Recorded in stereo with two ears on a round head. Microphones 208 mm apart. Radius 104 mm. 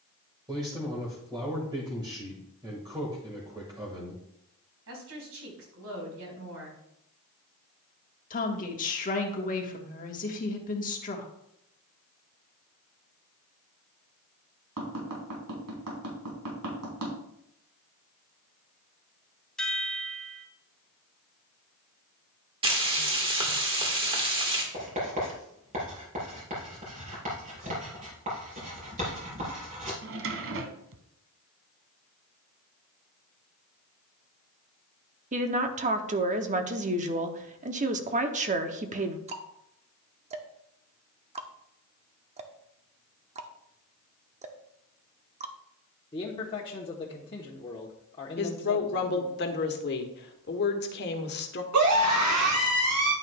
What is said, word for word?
Place them on a floured baking sheet and cook in a quick oven. Esther's cheeks glowed yet more. Tom Gates shrank away from her as if he had been struck. He did not talk to her as much as usual, and she was quite sure he paid The imperfections of the contingent world are in His throat rumbled thunderously. The words came with strong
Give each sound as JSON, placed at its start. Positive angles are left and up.
{"t": 0.5, "sound": "a man speaking", "side_deg": -20, "distance_m": 2.0}
{"t": 4.9, "sound": "a woman speaking", "side_deg": -65, "distance_m": 4.0}
{"t": 8.3, "sound": "a woman speaking", "side_deg": 35, "distance_m": 1.5}
{"t": 14.8, "sound": "tapping", "side_deg": -80, "distance_m": 3.5}
{"t": 19.6, "sound": "a chime", "side_deg": 5, "distance_m": 2.0}
{"t": 22.6, "sound": "frying", "side_deg": -25, "distance_m": 1.8}
{"t": 24.7, "sound": "writing", "side_deg": -35, "distance_m": 5.5}
{"t": 30.0, "sound": "a drawer", "side_deg": -60, "distance_m": 1.1}
{"t": 35.3, "sound": "a woman speaking", "side_deg": -35, "distance_m": 0.9}
{"t": 39.3, "sound": "ticking", "side_deg": -30, "distance_m": 0.8}
{"t": 46.1, "sound": "a man speaking", "side_deg": 25, "distance_m": 1.3}
{"t": 48.4, "sound": "a woman speaking", "side_deg": 50, "distance_m": 1.4}
{"t": 51.7, "sound": "a scream", "side_deg": -75, "distance_m": 4.5}